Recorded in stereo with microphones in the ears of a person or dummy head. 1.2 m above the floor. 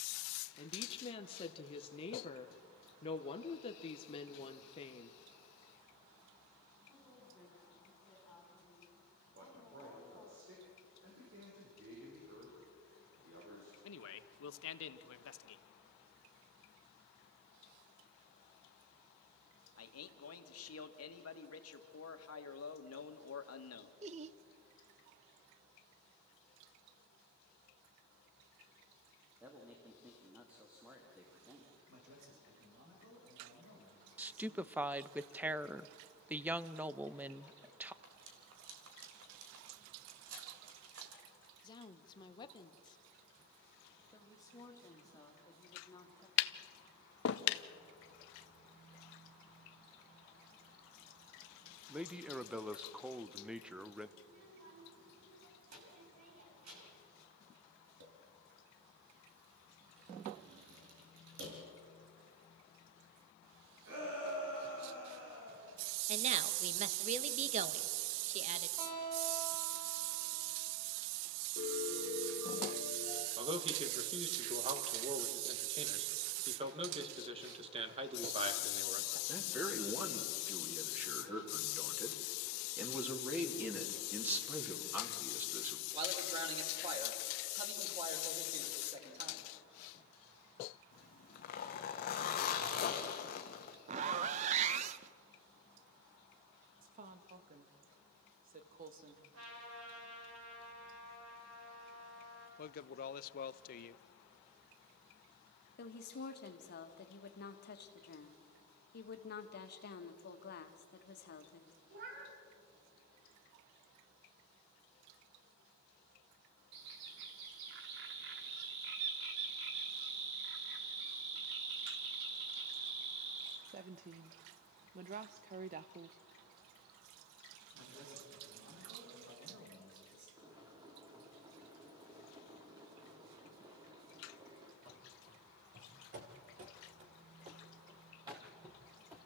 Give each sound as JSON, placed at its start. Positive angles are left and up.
{"t": 0.6, "sound": "a woman speaking", "side_deg": 30, "distance_m": 0.8}
{"t": 6.9, "sound": "a woman speaking", "side_deg": 0, "distance_m": 4.0}
{"t": 9.3, "sound": "a man speaking", "side_deg": -55, "distance_m": 4.5}
{"t": 13.8, "sound": "a man speaking", "side_deg": 70, "distance_m": 1.1}
{"t": 19.8, "sound": "a man speaking", "side_deg": 75, "distance_m": 1.7}
{"t": 24.0, "sound": "laughter", "side_deg": -40, "distance_m": 0.6}
{"t": 29.4, "sound": "a man speaking", "side_deg": -5, "distance_m": 1.8}
{"t": 31.9, "sound": "a man speaking", "side_deg": -85, "distance_m": 5.0}
{"t": 34.2, "sound": "a woman speaking", "side_deg": -10, "distance_m": 0.6}
{"t": 38.0, "sound": "cutlery clinking", "side_deg": -80, "distance_m": 3.0}
{"t": 41.6, "sound": "a woman speaking", "side_deg": 25, "distance_m": 1.0}
{"t": 44.1, "sound": "a woman speaking", "side_deg": 15, "distance_m": 2.0}
{"t": 46.4, "sound": "tapping", "side_deg": 60, "distance_m": 0.8}
{"t": 51.9, "sound": "a man speaking", "side_deg": -5, "distance_m": 0.7}
{"t": 54.2, "sound": "a child speaking", "side_deg": -80, "distance_m": 6.5}
{"t": 58.0, "sound": "a drawer", "side_deg": -70, "distance_m": 5.0}
{"t": 63.9, "sound": "a shout", "side_deg": -80, "distance_m": 8.0}
{"t": 66.1, "sound": "a woman speaking", "side_deg": -40, "distance_m": 1.1}
{"t": 68.8, "sound": "a guitar", "side_deg": -20, "distance_m": 5.5}
{"t": 71.6, "sound": "a piano", "side_deg": -35, "distance_m": 5.5}
{"t": 73.4, "sound": "a man speaking", "side_deg": -30, "distance_m": 1.5}
{"t": 79.3, "sound": "a man speaking", "side_deg": -10, "distance_m": 2.0}
{"t": 85.9, "sound": "a man speaking", "side_deg": -35, "distance_m": 4.0}
{"t": 90.9, "sound": "a zipper", "side_deg": 45, "distance_m": 1.2}
{"t": 93.9, "sound": "a zipper", "side_deg": -40, "distance_m": 0.7}
{"t": 96.8, "sound": "a woman speaking", "side_deg": -40, "distance_m": 1.2}
{"t": 99.3, "sound": "a trumpet", "side_deg": -80, "distance_m": 6.5}
{"t": 102.6, "sound": "a man speaking", "side_deg": 50, "distance_m": 0.6}
{"t": 105.8, "sound": "a woman speaking", "side_deg": 50, "distance_m": 1.6}
{"t": 111.9, "sound": "a cat meowing", "side_deg": -60, "distance_m": 3.0}
{"t": 116.7, "sound": "a bird", "side_deg": -55, "distance_m": 1.0}
{"t": 123.7, "sound": "a woman speaking", "side_deg": -45, "distance_m": 0.5}
{"t": 127.7, "sound": "a man speaking", "side_deg": -80, "distance_m": 8.5}
{"t": 130.4, "sound": "boiling", "side_deg": -20, "distance_m": 1.8}
{"t": 134.8, "sound": "running footsteps", "side_deg": -35, "distance_m": 2.5}